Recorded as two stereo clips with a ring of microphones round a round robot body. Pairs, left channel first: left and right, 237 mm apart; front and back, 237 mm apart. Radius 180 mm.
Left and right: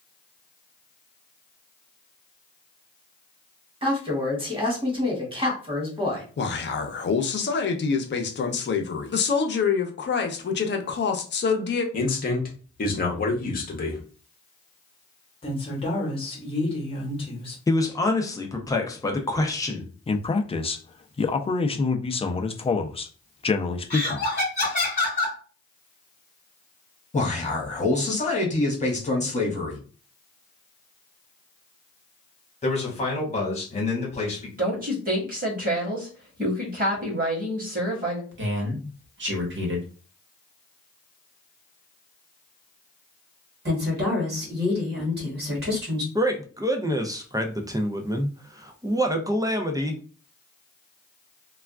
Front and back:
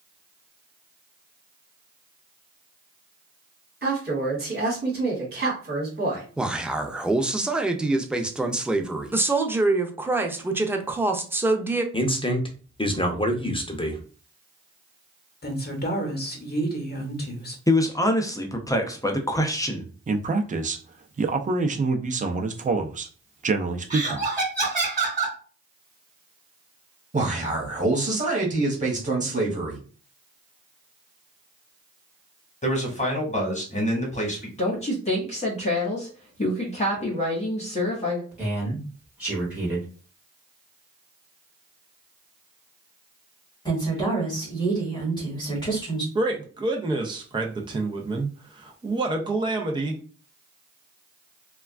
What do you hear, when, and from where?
3.8 s a man speaking: 150° right, 1.7 m
6.4 s a man speaking: 95° left, 0.7 m
9.1 s a woman speaking: 100° left, 0.8 m
11.9 s a man speaking: 60° left, 0.8 m
15.4 s a woman speaking: 30° left, 1.0 m
17.7 s a man speaking: 45° left, 0.6 m
20.1 s a man speaking: 145° left, 0.6 m
23.9 s laughter: 125° left, 1.4 m
27.1 s a man speaking: 135° left, 1.6 m
32.6 s a man speaking: 45° left, 1.3 m
34.6 s a woman speaking: 50° right, 1.3 m
38.3 s a man speaking: 100° right, 1.2 m
43.6 s a woman speaking: 65° right, 1.5 m
46.1 s a man speaking: 145° right, 0.6 m